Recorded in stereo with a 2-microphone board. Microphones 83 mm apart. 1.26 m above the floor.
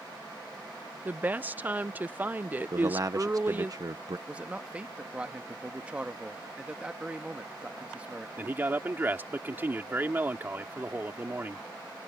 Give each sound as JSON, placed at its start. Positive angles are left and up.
{"t": 1.1, "sound": "a woman speaking", "side_deg": -20}
{"t": 2.7, "sound": "a man speaking", "side_deg": -45}
{"t": 4.3, "sound": "a man speaking", "side_deg": -15}
{"t": 8.4, "sound": "a man speaking", "side_deg": -25}